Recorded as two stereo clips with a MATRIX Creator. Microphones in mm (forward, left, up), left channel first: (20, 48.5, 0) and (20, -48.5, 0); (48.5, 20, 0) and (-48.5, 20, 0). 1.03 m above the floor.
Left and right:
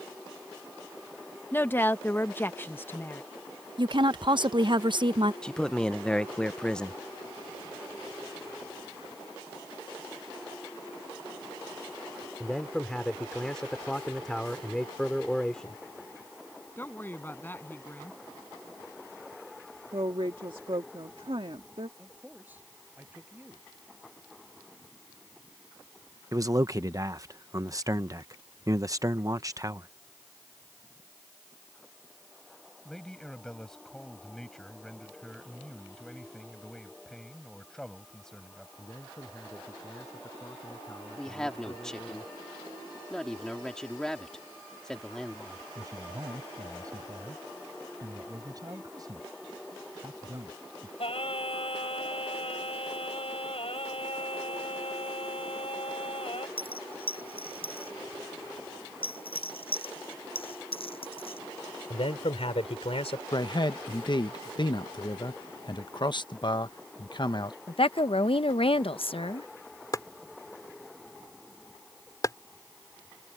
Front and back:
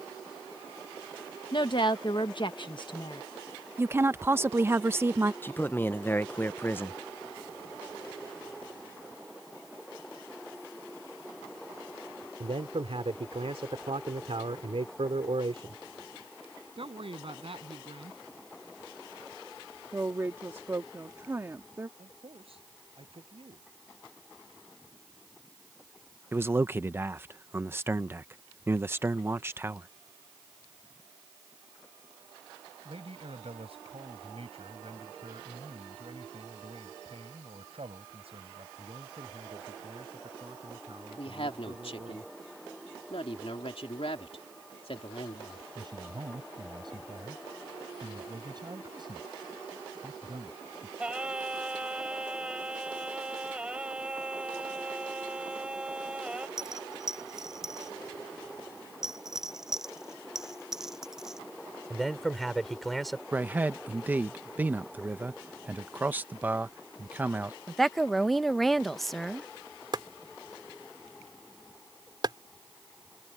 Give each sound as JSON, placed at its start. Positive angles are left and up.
{"t": 1.5, "sound": "a woman speaking", "azimuth_deg": 25}
{"t": 3.8, "sound": "a woman speaking", "azimuth_deg": -120}
{"t": 5.4, "sound": "a man speaking", "azimuth_deg": 20}
{"t": 12.4, "sound": "a man speaking", "azimuth_deg": 175}
{"t": 16.8, "sound": "a woman speaking", "azimuth_deg": 160}
{"t": 19.9, "sound": "a woman speaking", "azimuth_deg": -115}
{"t": 22.0, "sound": "a man speaking", "azimuth_deg": -165}
{"t": 26.3, "sound": "a man speaking", "azimuth_deg": -125}
{"t": 32.9, "sound": "a man speaking", "azimuth_deg": 175}
{"t": 38.8, "sound": "a man speaking", "azimuth_deg": 150}
{"t": 41.2, "sound": "a woman speaking", "azimuth_deg": 5}
{"t": 45.8, "sound": "a man speaking", "azimuth_deg": -140}
{"t": 51.0, "sound": "singing", "azimuth_deg": 100}
{"t": 56.6, "sound": "a dropped coin", "azimuth_deg": 95}
{"t": 61.9, "sound": "a man speaking", "azimuth_deg": 90}
{"t": 63.3, "sound": "a man speaking", "azimuth_deg": 110}
{"t": 67.7, "sound": "a woman speaking", "azimuth_deg": 90}
{"t": 69.9, "sound": "chopping", "azimuth_deg": 140}